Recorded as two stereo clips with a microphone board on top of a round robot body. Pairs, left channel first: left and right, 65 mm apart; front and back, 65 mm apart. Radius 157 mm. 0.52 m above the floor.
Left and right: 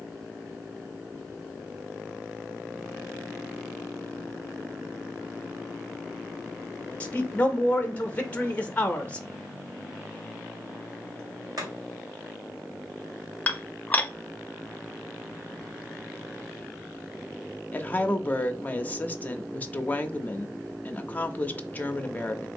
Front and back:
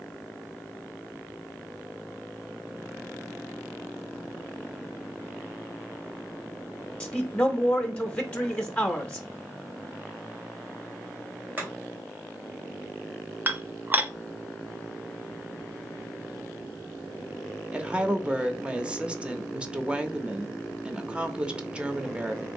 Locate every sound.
7.0 s a man speaking: 50° left, 0.7 m
11.6 s chopping: 120° right, 2.5 m
13.5 s dishes clattering: 140° left, 0.7 m
17.7 s a woman speaking: 125° left, 0.7 m